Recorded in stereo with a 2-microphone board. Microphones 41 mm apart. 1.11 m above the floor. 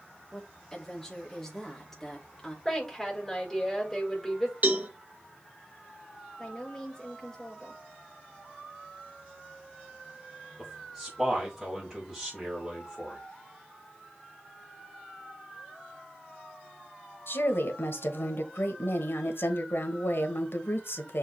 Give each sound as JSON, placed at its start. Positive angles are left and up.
{"t": 0.3, "sound": "a woman speaking", "side_deg": 10, "distance_m": 2.5}
{"t": 2.6, "sound": "a woman speaking", "side_deg": 5, "distance_m": 4.5}
{"t": 4.6, "sound": "a cowbell", "side_deg": -50, "distance_m": 1.3}
{"t": 6.4, "sound": "a woman speaking", "side_deg": 15, "distance_m": 5.0}
{"t": 10.6, "sound": "a man speaking", "side_deg": -5, "distance_m": 4.5}
{"t": 17.3, "sound": "a woman speaking", "side_deg": 70, "distance_m": 1.2}